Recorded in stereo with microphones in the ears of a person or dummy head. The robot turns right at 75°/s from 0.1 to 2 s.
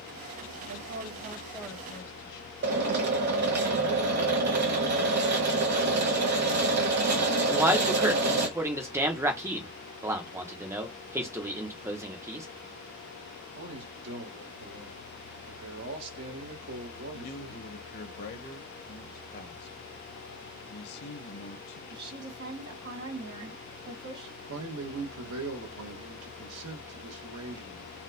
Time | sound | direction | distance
0.7 | a woman speaking | 65° right | 0.8 m
2.6 | a drill | 60° right (ahead or behind) | 1.0 m
7.5 | a man speaking | 15° right (ahead or behind) | 0.9 m
13.6 | a man speaking | 80° right | 1.8 m
17.1 | a man speaking | 60° left (ahead or behind) | 1.2 m
21.9 | a woman speaking | 65° right (ahead or behind) | 2 m
24.5 | a man speaking | 85° right | 1.4 m